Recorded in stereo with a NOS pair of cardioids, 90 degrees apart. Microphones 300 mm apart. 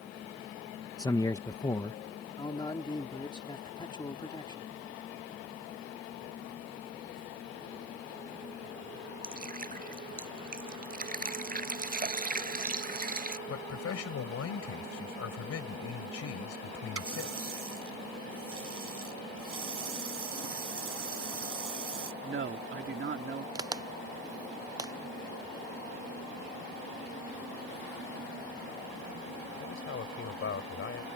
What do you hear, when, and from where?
1.0 s a man speaking: 15° left
2.4 s a man speaking: 15° left
9.2 s dripping: 30° right
13.5 s a man speaking: 55° left
16.9 s a running tap: 45° right
22.2 s a man speaking: 40° right
23.6 s a crack: 10° right
29.6 s a man speaking: 45° left